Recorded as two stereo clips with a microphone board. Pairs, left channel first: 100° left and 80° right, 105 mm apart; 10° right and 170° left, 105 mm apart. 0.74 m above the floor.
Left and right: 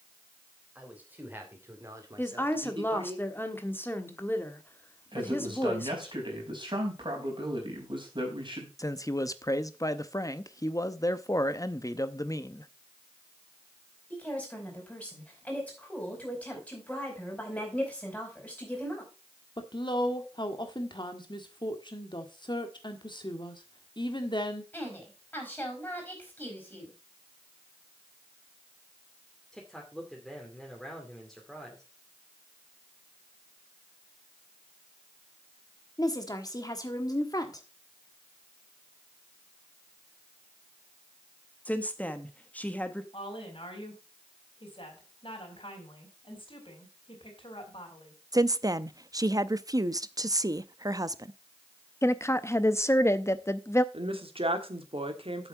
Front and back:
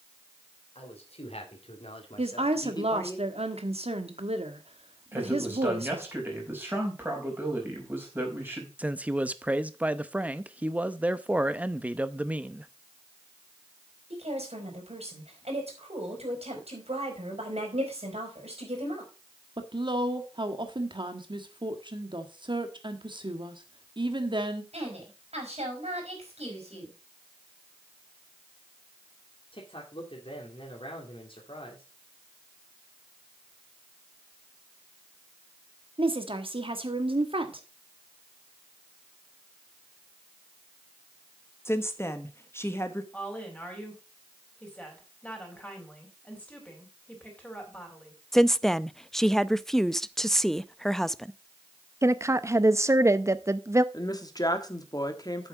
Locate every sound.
0.8 s a man speaking: 5° right, 3.5 m; by 3.2 s 75° right, 1.6 m
2.2 s a woman speaking: 170° left, 1.2 m
5.1 s a man speaking: 120° right, 4.5 m
8.8 s a man speaking: 100° left, 0.6 m
14.1 s a woman speaking: 175° left, 5 m
19.6 s a woman speaking: 135° left, 1.5 m
24.7 s a woman speaking: 170° left, 5 m
29.5 s a man speaking: 15° left, 2.5 m
36.0 s a woman speaking: 145° left, 1.2 m
41.6 s a woman speaking: 35° left, 1.2 m
43.1 s a woman speaking: 65° left, 4 m
48.3 s a woman speaking: 95° right, 0.5 m
52.0 s a woman speaking: 130° left, 0.5 m
53.9 s a woman speaking: 60° right, 1.6 m